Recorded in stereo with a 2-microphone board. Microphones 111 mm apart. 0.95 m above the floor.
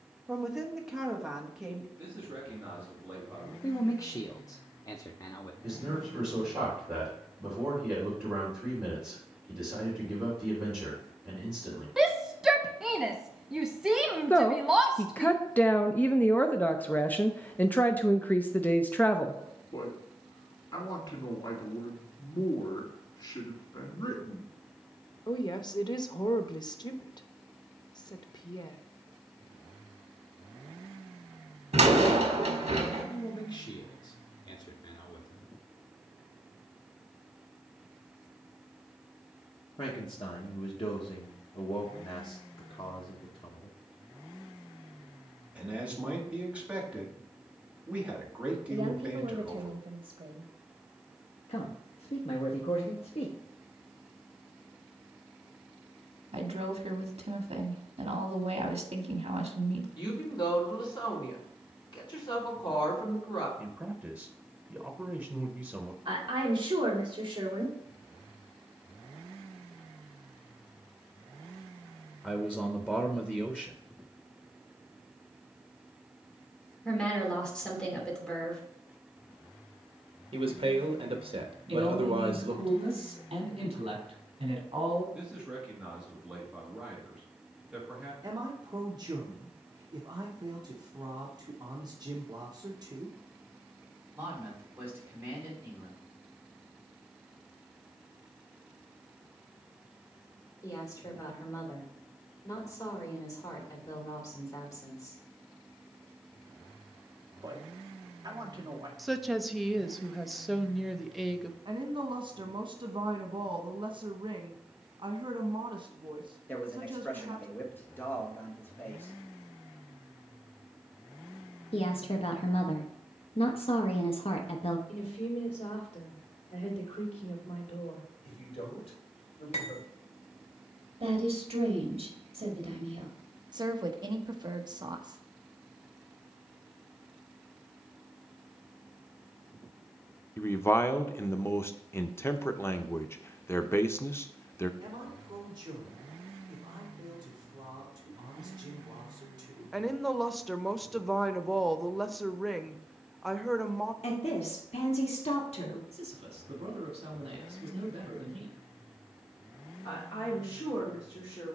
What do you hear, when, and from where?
0.3 s a woman speaking: 5° right (ahead or behind), 1.3 m
2.0 s a man speaking: 20° right (ahead or behind), 2 m
3.6 s a man speaking: 30° left (ahead or behind), 0.6 m
5.6 s a man speaking: 15° right (ahead or behind), 3 m
12.0 s a shout: 5° right (ahead or behind), 0.5 m
14.3 s a woman speaking: 15° left (ahead or behind), 0.5 m
19.7 s a man speaking: 50° left (ahead or behind), 2 m
25.3 s a woman speaking: 40° left (ahead or behind), 0.8 m
31.7 s a door slam: 80° right, 1.5 m
33.1 s a man speaking: 50° left (ahead or behind), 2.5 m
39.8 s a man speaking: 50° left (ahead or behind), 1.1 m
45.5 s a man speaking: 15° right (ahead or behind), 1.9 m
48.7 s a woman speaking: 65° right (ahead or behind), 0.9 m
51.5 s a man speaking: 70° left (ahead or behind), 1.0 m
56.3 s a woman speaking: 75° right (ahead or behind), 1.6 m
60.0 s a woman speaking: 45° left (ahead or behind), 3 m
63.6 s a man speaking: 10° right (ahead or behind), 0.8 m
66.0 s a woman speaking: 50° right (ahead or behind), 2.5 m
72.2 s a man speaking: 10° left (ahead or behind), 0.7 m
76.8 s a woman speaking: 10° left (ahead or behind), 2.5 m
80.3 s a man speaking: 60° right (ahead or behind), 1.2 m
81.7 s a man speaking: 65° right (ahead or behind), 3.5 m
85.1 s a man speaking: 10° right (ahead or behind), 1.6 m
88.2 s a man speaking: 40° right (ahead or behind), 0.9 m
94.2 s a man speaking: 20° right (ahead or behind), 3 m
100.6 s a woman speaking: 35° left (ahead or behind), 3 m
107.4 s a man speaking: 40° right (ahead or behind), 2 m
109.0 s a woman speaking: centre (ahead or behind), 0.6 m
111.7 s a woman speaking: 50° right (ahead or behind), 0.9 m
116.5 s a man speaking: 15° left (ahead or behind), 1.5 m
121.7 s a woman speaking: 60° left (ahead or behind), 0.8 m
124.9 s a woman speaking: 80° left, 2.5 m
128.2 s a man speaking: 60° left (ahead or behind), 3.5 m
129.5 s cutlery clinking: 75° left (ahead or behind), 1.1 m
131.0 s a woman speaking: 65° right (ahead or behind), 2 m
133.5 s a woman speaking: 40° right (ahead or behind), 0.8 m
140.4 s a man speaking: 25° left (ahead or behind), 0.6 m
144.8 s a man speaking: 45° right (ahead or behind), 3 m
149.7 s a woman speaking: centre (ahead or behind), 0.6 m
154.0 s a woman speaking: 75° left (ahead or behind), 1.5 m
155.9 s a man speaking: 70° right (ahead or behind), 2 m
159.8 s a woman speaking: 55° left (ahead or behind), 1.9 m